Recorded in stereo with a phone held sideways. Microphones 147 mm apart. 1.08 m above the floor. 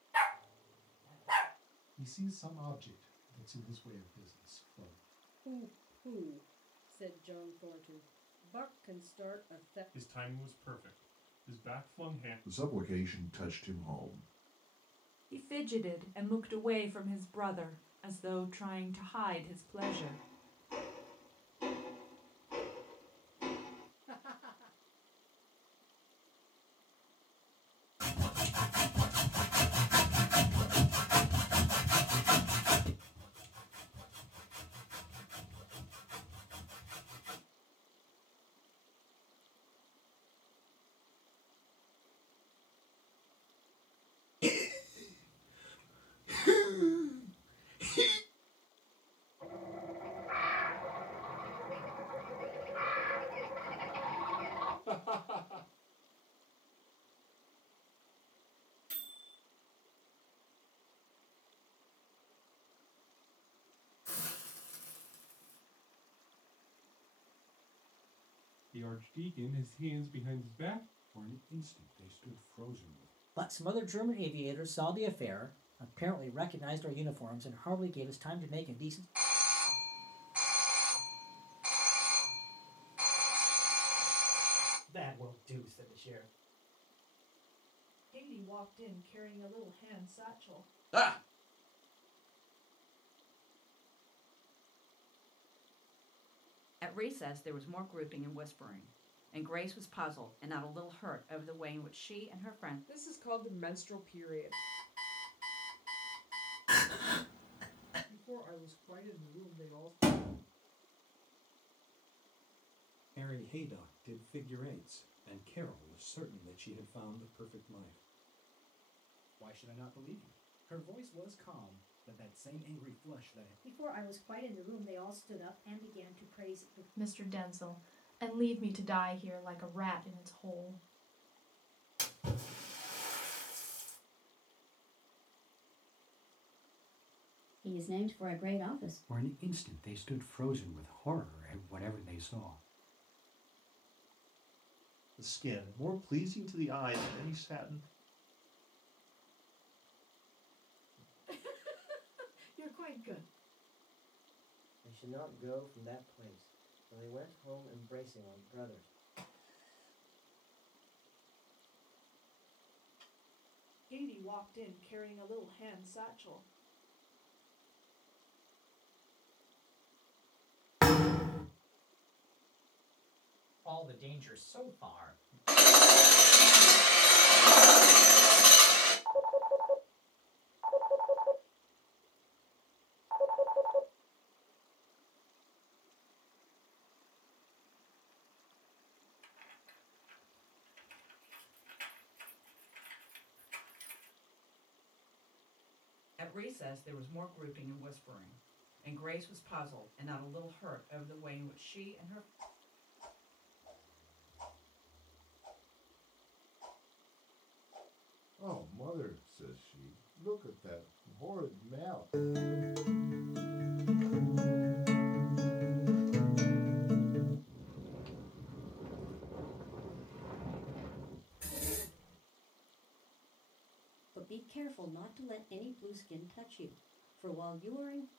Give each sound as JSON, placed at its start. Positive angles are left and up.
{"t": 0.1, "sound": "a dog barking", "side_deg": -10, "distance_m": 0.8}
{"t": 2.0, "sound": "a man speaking", "side_deg": 0, "distance_m": 1.7}
{"t": 5.5, "sound": "a woman speaking", "side_deg": -65, "distance_m": 0.5}
{"t": 9.9, "sound": "a man speaking", "side_deg": -60, "distance_m": 1.6}
{"t": 12.4, "sound": "a man speaking", "side_deg": -20, "distance_m": 0.8}
{"t": 15.3, "sound": "a woman speaking", "side_deg": -15, "distance_m": 0.6}
{"t": 19.8, "sound": "ticking", "side_deg": 15, "distance_m": 1.3}
{"t": 24.1, "sound": "laughter", "side_deg": -75, "distance_m": 1.3}
{"t": 28.0, "sound": "sawing", "side_deg": -20, "distance_m": 1.4}
{"t": 33.0, "sound": "sawing", "side_deg": -50, "distance_m": 1.5}
{"t": 44.4, "sound": "a gasp", "side_deg": 40, "distance_m": 0.9}
{"t": 49.4, "sound": "a bird", "side_deg": 0, "distance_m": 1.7}
{"t": 54.9, "sound": "laughter", "side_deg": 40, "distance_m": 0.9}
{"t": 58.9, "sound": "a microwave", "side_deg": -65, "distance_m": 1.1}
{"t": 64.0, "sound": "a hiss", "side_deg": 15, "distance_m": 0.8}
{"t": 68.7, "sound": "a man speaking", "side_deg": -65, "distance_m": 1.6}
{"t": 71.1, "sound": "a man speaking", "side_deg": -25, "distance_m": 1.1}
{"t": 73.4, "sound": "a man speaking", "side_deg": -20, "distance_m": 0.6}
{"t": 79.2, "sound": "a doorbell", "side_deg": -10, "distance_m": 0.5}
{"t": 84.9, "sound": "a man speaking", "side_deg": -45, "distance_m": 1.4}
{"t": 88.1, "sound": "a woman speaking", "side_deg": -60, "distance_m": 1.5}
{"t": 90.9, "sound": "a shout", "side_deg": 5, "distance_m": 0.6}
{"t": 96.8, "sound": "a woman speaking", "side_deg": 5, "distance_m": 0.6}
{"t": 102.9, "sound": "a woman speaking", "side_deg": 80, "distance_m": 0.6}
{"t": 104.5, "sound": "an alarm clock", "side_deg": -60, "distance_m": 1.2}
{"t": 106.7, "sound": "crying", "side_deg": 30, "distance_m": 1.1}
{"t": 108.1, "sound": "a woman speaking", "side_deg": 85, "distance_m": 1.0}
{"t": 110.0, "sound": "a thud", "side_deg": -20, "distance_m": 0.8}
{"t": 113.2, "sound": "a man speaking", "side_deg": 50, "distance_m": 1.0}
{"t": 119.4, "sound": "a man speaking", "side_deg": 0, "distance_m": 1.0}
{"t": 123.6, "sound": "a woman speaking", "side_deg": -50, "distance_m": 1.0}
{"t": 127.0, "sound": "a woman speaking", "side_deg": -5, "distance_m": 1.0}
{"t": 132.0, "sound": "a splash", "side_deg": -55, "distance_m": 1.6}
{"t": 137.6, "sound": "a woman speaking", "side_deg": -35, "distance_m": 1.3}
{"t": 139.1, "sound": "a man speaking", "side_deg": 10, "distance_m": 0.6}
{"t": 145.2, "sound": "a man speaking", "side_deg": -25, "distance_m": 0.6}
{"t": 146.9, "sound": "a gunshot", "side_deg": -30, "distance_m": 0.6}
{"t": 151.0, "sound": "a giggle", "side_deg": -45, "distance_m": 1.6}
{"t": 154.8, "sound": "a man speaking", "side_deg": -55, "distance_m": 1.2}
{"t": 159.2, "sound": "a crack", "side_deg": -60, "distance_m": 1.7}
{"t": 163.9, "sound": "a woman speaking", "side_deg": 55, "distance_m": 0.8}
{"t": 170.8, "sound": "a thud", "side_deg": 0, "distance_m": 0.7}
{"t": 173.7, "sound": "a man speaking", "side_deg": -10, "distance_m": 1.5}
{"t": 175.5, "sound": "hammering", "side_deg": -5, "distance_m": 1.6}
{"t": 179.1, "sound": "a phone ringing", "side_deg": 0, "distance_m": 1.0}
{"t": 189.2, "sound": "keys jangling", "side_deg": -65, "distance_m": 0.6}
{"t": 196.2, "sound": "a woman speaking", "side_deg": -60, "distance_m": 1.4}
{"t": 202.4, "sound": "a whoosh", "side_deg": 60, "distance_m": 1.1}
{"t": 208.4, "sound": "a man speaking", "side_deg": -35, "distance_m": 1.0}
{"t": 212.1, "sound": "a guitar", "side_deg": 0, "distance_m": 0.6}
{"t": 217.5, "sound": "snoring", "side_deg": -30, "distance_m": 0.9}
{"t": 221.3, "sound": "a zipper", "side_deg": -10, "distance_m": 1.5}
{"t": 224.2, "sound": "a woman speaking", "side_deg": 50, "distance_m": 0.7}